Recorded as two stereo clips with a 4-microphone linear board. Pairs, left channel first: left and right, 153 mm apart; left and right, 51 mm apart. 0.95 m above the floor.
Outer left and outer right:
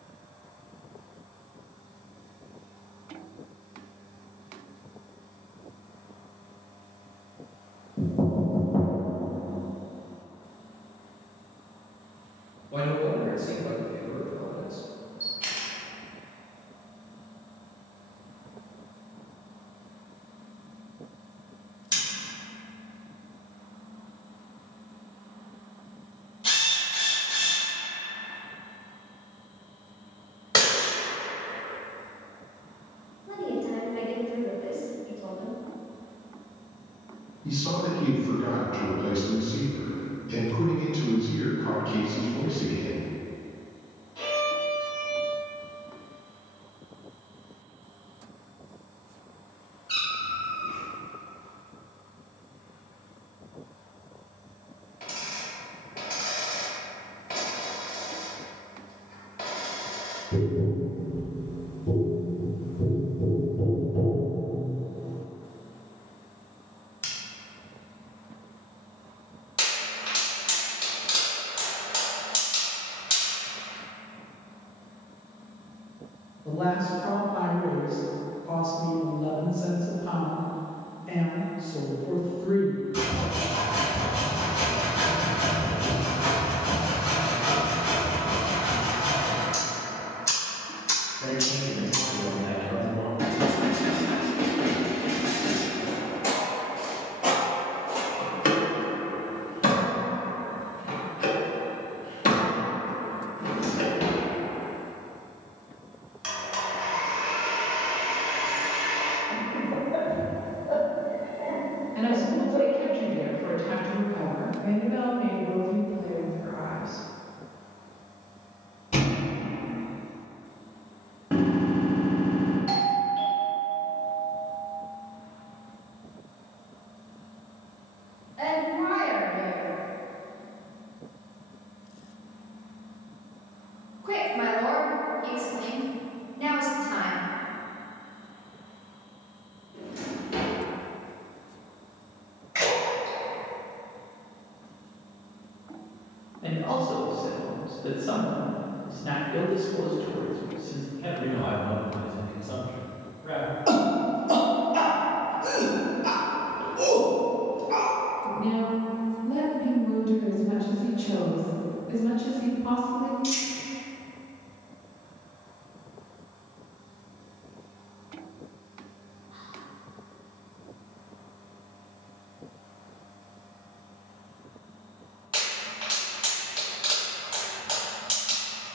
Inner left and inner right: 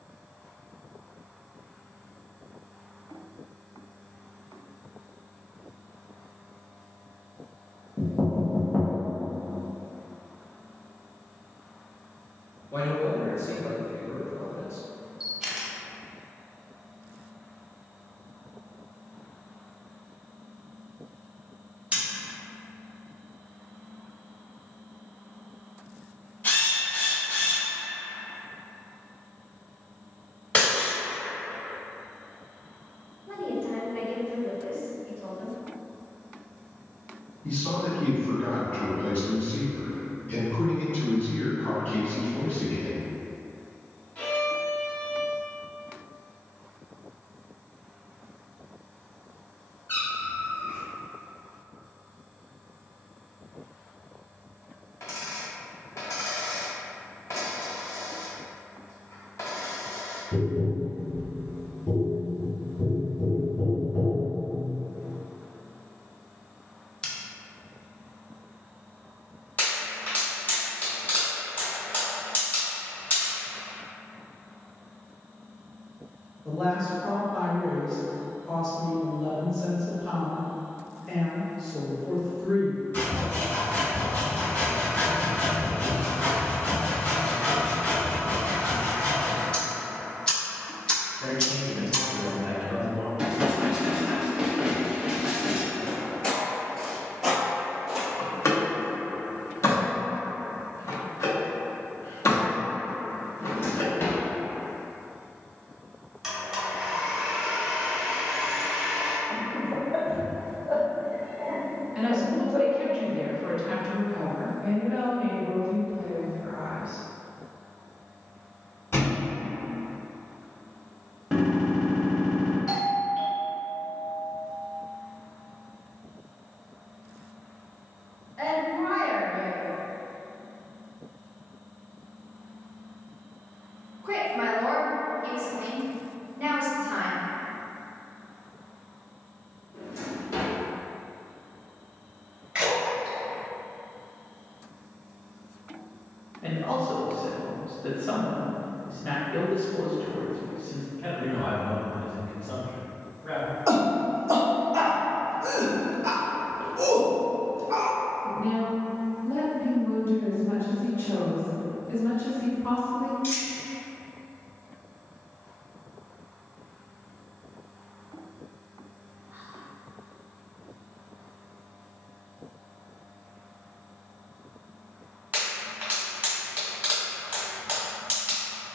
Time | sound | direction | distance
8.0 | knocking | 40° left (ahead or behind) | 0.7 m
12.7 | a man speaking | 60° left (ahead or behind) | 0.9 m
15.2 | a camera shutter | 10° right (ahead or behind) | 0.6 m
21.9 | scissors | 30° right (ahead or behind) | 1.2 m
26.4 | a drill | 35° left (ahead or behind) | 0.9 m
30.5 | breaking glass | 25° left (ahead or behind) | 1.6 m
33.3 | a woman speaking | 25° left (ahead or behind) | 1.7 m
37.4 | a man speaking | 30° left (ahead or behind) | 1.9 m
44.1 | a violin | 30° left (ahead or behind) | 1.8 m
49.9 | a cat meowing | 45° left (ahead or behind) | 1.2 m
55.0 | a dropped coin | 70° left (ahead or behind) | 1.3 m
60.3 | tapping | 60° left (ahead or behind) | 1.0 m
67.0 | scissors | 15° left (ahead or behind) | 0.5 m
69.6 | a pop | 35° left (ahead or behind) | 1.5 m
76.5 | a woman speaking | 5° left (ahead or behind) | 1.3 m
82.9 | sawing | 40° left (ahead or behind) | 1.6 m
89.5 | ticking | 20° left (ahead or behind) | 0.9 m
91.2 | a man speaking | 40° right (ahead or behind) | 1.0 m
93.2 | dishes clattering | 15° right (ahead or behind) | 0.7 m
95.8 | footsteps | 25° left (ahead or behind) | 1.0 m
98.2 | a door slam | 65° left (ahead or behind) | 0.7 m
103.4 | a drawer | 45° left (ahead or behind) | 0.8 m
106.2 | a blender | 10° right (ahead or behind) | 0.9 m
109.3 | laughter | 30° right (ahead or behind) | 1.0 m
112.0 | a woman speaking | 15° right (ahead or behind) | 0.7 m
114.6 | a woman speaking | 25° right (ahead or behind) | 1.3 m
118.9 | a thud | 55° left (ahead or behind) | 1.2 m
121.3 | a gunshot | 15° right (ahead or behind) | 0.8 m
122.7 | a doorbell | 10° right (ahead or behind) | 0.8 m
128.4 | a woman speaking | 40° left (ahead or behind) | 1.4 m
134.0 | a woman speaking | 40° right (ahead or behind) | 0.9 m
139.7 | a drawer | 80° left | 0.9 m
142.6 | a splash | 20° right (ahead or behind) | 1.1 m
146.4 | a man speaking | 30° left (ahead or behind) | 1.0 m
151.0 | a man speaking | 35° left (ahead or behind) | 1.7 m
153.7 | a shout | 65° right (ahead or behind) | 0.6 m
158.2 | a woman speaking | 45° left (ahead or behind) | 1.0 m
163.2 | a dropped coin | 45° left (ahead or behind) | 0.7 m
169.3 | whispering | 40° right (ahead or behind) | 0.6 m
175.3 | a pop | 30° right (ahead or behind) | 1.5 m